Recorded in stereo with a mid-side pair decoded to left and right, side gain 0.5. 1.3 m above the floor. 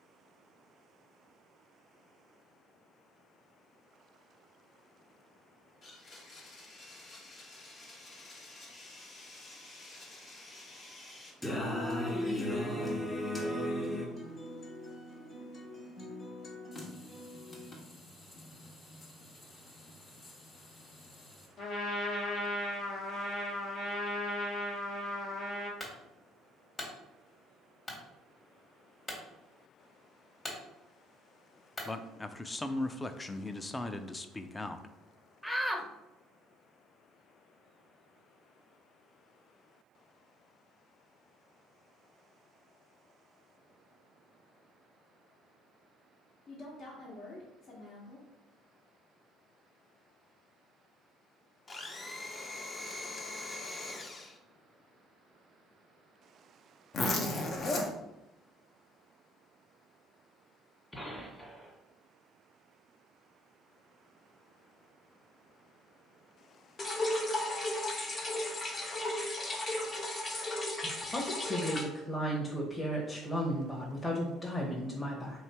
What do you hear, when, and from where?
5.8 s a blender: 50° left, 1.3 m
11.4 s singing: 15° left, 1.5 m
14.2 s a guitar: 55° left, 1.7 m
16.7 s a running tap: 45° left, 1.3 m
21.6 s a trumpet: 60° left, 1.1 m
25.8 s a clunk: 30° left, 1.6 m
31.9 s a man speaking: 20° left, 0.5 m
35.4 s a shout: 5° left, 0.8 m
46.5 s a woman speaking: 60° left, 1.6 m
51.7 s a blender: 30° left, 0.8 m
56.9 s a zipper: 50° left, 0.8 m
60.9 s a gunshot: 20° left, 1.6 m
66.8 s dripping: 35° left, 1.0 m
70.8 s a woman speaking: 20° left, 1.2 m